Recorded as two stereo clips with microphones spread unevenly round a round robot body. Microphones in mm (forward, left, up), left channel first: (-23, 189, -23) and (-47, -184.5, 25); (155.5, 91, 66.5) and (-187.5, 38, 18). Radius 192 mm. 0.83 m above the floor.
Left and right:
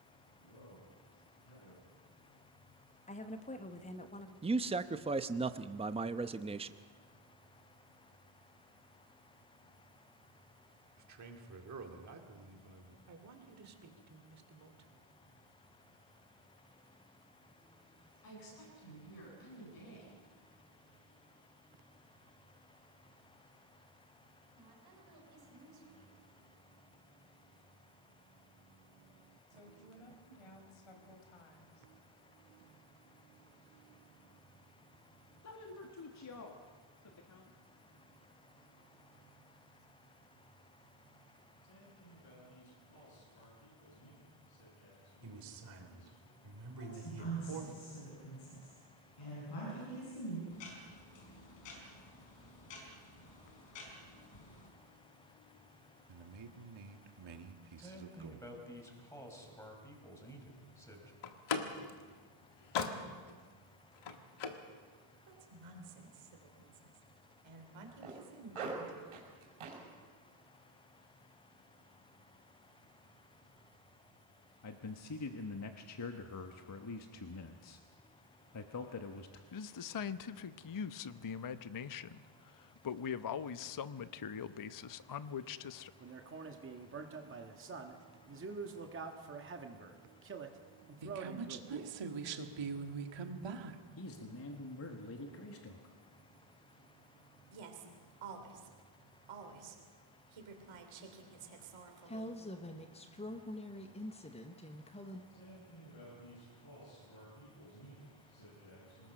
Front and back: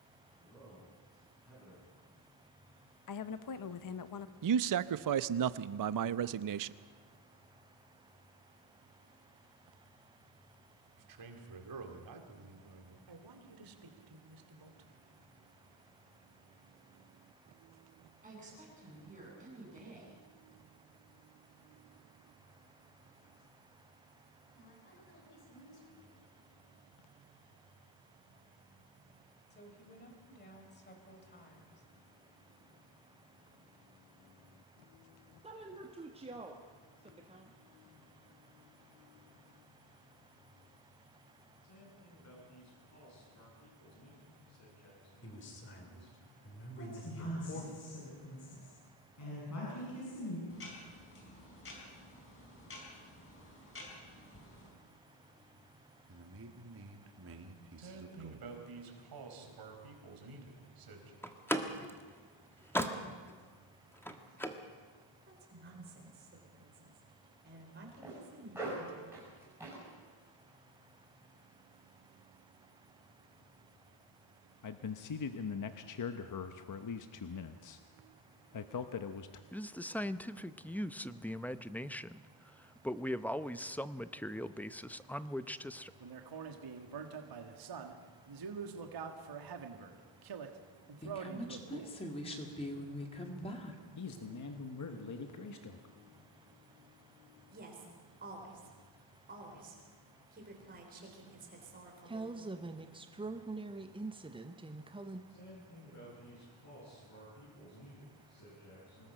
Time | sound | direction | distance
0.3 | a man speaking | 100° left | 7 m
3.1 | a woman speaking | 25° left | 1.1 m
4.4 | a man speaking | 170° right | 0.7 m
11.0 | a man speaking | 140° right | 2.5 m
13.1 | a man speaking | 140° right | 2.5 m
18.2 | a woman speaking | 120° left | 10 m
24.6 | a woman speaking | 55° right | 7.5 m
29.5 | a woman speaking | 70° left | 4 m
35.4 | a woman speaking | 120° left | 1.6 m
41.6 | a man speaking | 50° left | 9 m
45.2 | a man speaking | 55° right | 3 m
46.8 | a woman speaking | 50° left | 7 m
50.5 | ticking | 60° left | 5 m
56.1 | a man speaking | 120° right | 1.5 m
57.8 | a man speaking | 170° left | 4 m
61.2 | a door slam | 95° left | 1.6 m
65.3 | a woman speaking | 110° right | 4 m
68.0 | a zipper | 85° right | 5.5 m
74.6 | a man speaking | 45° left | 0.9 m
79.5 | a man speaking | 100° left | 0.7 m
86.0 | a man speaking | 155° right | 1.4 m
91.0 | a woman speaking | 70° right | 1.8 m
94.0 | a man speaking | 45° left | 1.5 m
97.5 | a woman speaking | 105° right | 3.5 m
102.0 | a woman speaking | 135° left | 1.0 m
105.3 | a man speaking | 50° left | 9.5 m